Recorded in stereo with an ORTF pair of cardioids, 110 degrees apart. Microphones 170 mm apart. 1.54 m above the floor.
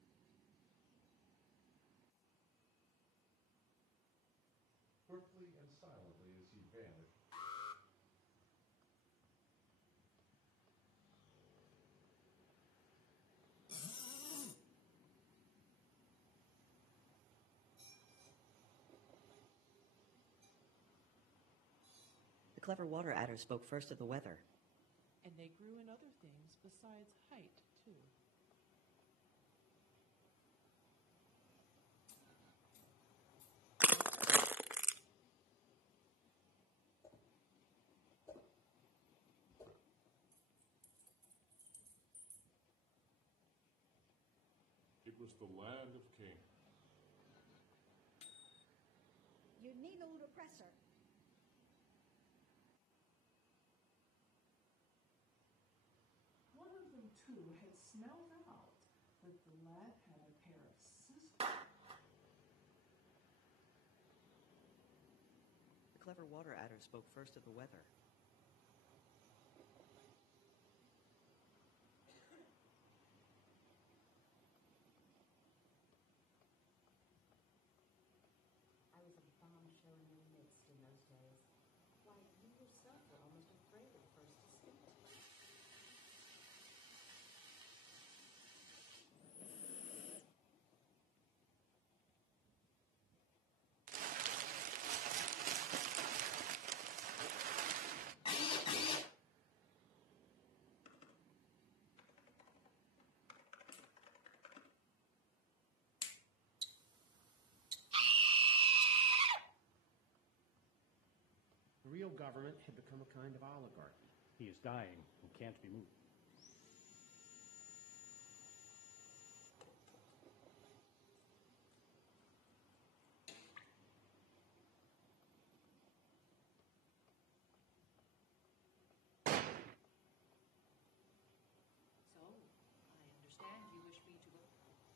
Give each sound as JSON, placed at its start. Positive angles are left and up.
{"t": 5.1, "sound": "a man speaking", "azimuth_deg": -20, "distance_m": 7.0}
{"t": 7.3, "sound": "an alarm", "azimuth_deg": 30, "distance_m": 2.0}
{"t": 13.7, "sound": "a zipper", "azimuth_deg": 30, "distance_m": 1.6}
{"t": 17.8, "sound": "a squeak", "azimuth_deg": -40, "distance_m": 6.5}
{"t": 22.6, "sound": "a man speaking", "azimuth_deg": -45, "distance_m": 0.9}
{"t": 25.2, "sound": "a woman speaking", "azimuth_deg": -40, "distance_m": 1.5}
{"t": 32.1, "sound": "a dropped coin", "azimuth_deg": 55, "distance_m": 5.5}
{"t": 33.8, "sound": "crushing", "azimuth_deg": -10, "distance_m": 0.7}
{"t": 37.0, "sound": "a whoosh", "azimuth_deg": 15, "distance_m": 7.5}
{"t": 40.3, "sound": "keys jangling", "azimuth_deg": -25, "distance_m": 4.5}
{"t": 45.0, "sound": "a man speaking", "azimuth_deg": -35, "distance_m": 3.0}
{"t": 48.2, "sound": "a microwave", "azimuth_deg": 40, "distance_m": 0.7}
{"t": 49.6, "sound": "a woman speaking", "azimuth_deg": -50, "distance_m": 1.8}
{"t": 56.5, "sound": "a woman speaking", "azimuth_deg": -5, "distance_m": 9.5}
{"t": 61.4, "sound": "a clap", "azimuth_deg": -35, "distance_m": 2.0}
{"t": 66.0, "sound": "a man speaking", "azimuth_deg": 65, "distance_m": 0.9}
{"t": 72.1, "sound": "a cough", "azimuth_deg": 50, "distance_m": 9.5}
{"t": 78.9, "sound": "a woman speaking", "azimuth_deg": 10, "distance_m": 6.5}
{"t": 85.0, "sound": "frying", "azimuth_deg": -25, "distance_m": 9.0}
{"t": 89.1, "sound": "breathing", "azimuth_deg": 35, "distance_m": 0.8}
{"t": 93.9, "sound": "crumpling", "azimuth_deg": -55, "distance_m": 0.7}
{"t": 98.2, "sound": "a drill", "azimuth_deg": 35, "distance_m": 9.0}
{"t": 100.8, "sound": "typing on a keyboard", "azimuth_deg": 40, "distance_m": 3.0}
{"t": 103.7, "sound": "a clap", "azimuth_deg": 30, "distance_m": 2.0}
{"t": 106.6, "sound": "ticking", "azimuth_deg": -25, "distance_m": 1.4}
{"t": 107.9, "sound": "a scream", "azimuth_deg": -35, "distance_m": 1.5}
{"t": 111.8, "sound": "a man speaking", "azimuth_deg": -60, "distance_m": 1.5}
{"t": 114.4, "sound": "a man speaking", "azimuth_deg": 55, "distance_m": 0.8}
{"t": 116.3, "sound": "sawing", "azimuth_deg": 45, "distance_m": 3.5}
{"t": 119.6, "sound": "a crack", "azimuth_deg": 40, "distance_m": 3.5}
{"t": 123.3, "sound": "a snare drum", "azimuth_deg": 60, "distance_m": 6.0}
{"t": 129.3, "sound": "a gunshot", "azimuth_deg": -60, "distance_m": 0.6}
{"t": 132.1, "sound": "a woman speaking", "azimuth_deg": 65, "distance_m": 4.0}
{"t": 133.4, "sound": "a piano", "azimuth_deg": -45, "distance_m": 5.0}